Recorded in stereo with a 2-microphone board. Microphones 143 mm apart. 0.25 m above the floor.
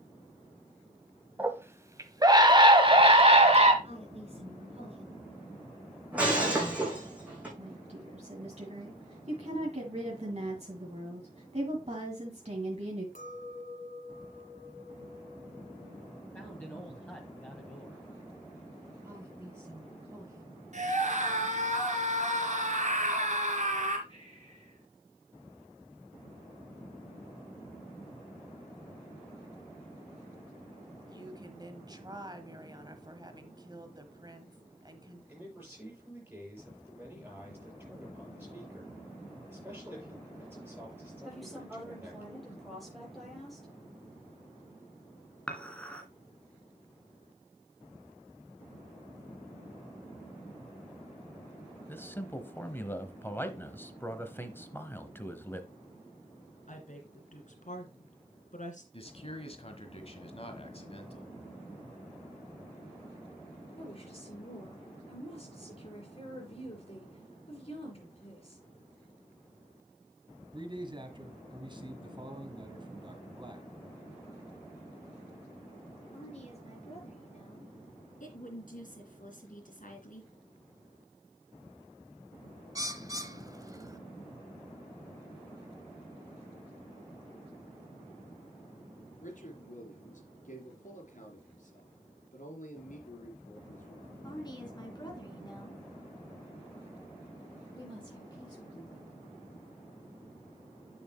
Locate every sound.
1.4 s a scream: 15° right (ahead or behind), 1.5 m; by 3.7 s 50° right (ahead or behind), 1.8 m
3.8 s a woman speaking: 45° right (ahead or behind), 4 m
6.1 s breaking glass: 10° right (ahead or behind), 5.5 m
7.6 s a woman speaking: 50° right (ahead or behind), 1.9 m
13.2 s a clink: 70° left (ahead or behind), 2 m
16.3 s a man speaking: 10° left (ahead or behind), 1.7 m
19.0 s a woman speaking: 20° right (ahead or behind), 6.5 m
20.7 s a scream: 55° right (ahead or behind), 3.5 m
24.1 s breathing: 30° left (ahead or behind), 4.5 m
31.1 s a woman speaking: 30° right (ahead or behind), 1.3 m
35.3 s a man speaking: 15° right (ahead or behind), 6.5 m
41.2 s a woman speaking: centre (ahead or behind), 6.5 m
45.5 s dishes clattering: 10° left (ahead or behind), 1.8 m
51.9 s a man speaking: 15° left (ahead or behind), 1.0 m
56.7 s a woman speaking: 60° left (ahead or behind), 2.5 m
58.9 s a man speaking: 45° left (ahead or behind), 1.3 m
63.8 s a woman speaking: 40° left (ahead or behind), 5 m
70.5 s a man speaking: 35° right (ahead or behind), 1.6 m
76.1 s a woman speaking: 45° left (ahead or behind), 4.5 m
78.2 s a woman speaking: 70° left (ahead or behind), 3 m
82.8 s a bird: 25° right (ahead or behind), 0.8 m
89.2 s a man speaking: 65° left (ahead or behind), 3.5 m
94.2 s a woman speaking: 30° left (ahead or behind), 3 m
97.7 s a woman speaking: 30° left (ahead or behind), 6.5 m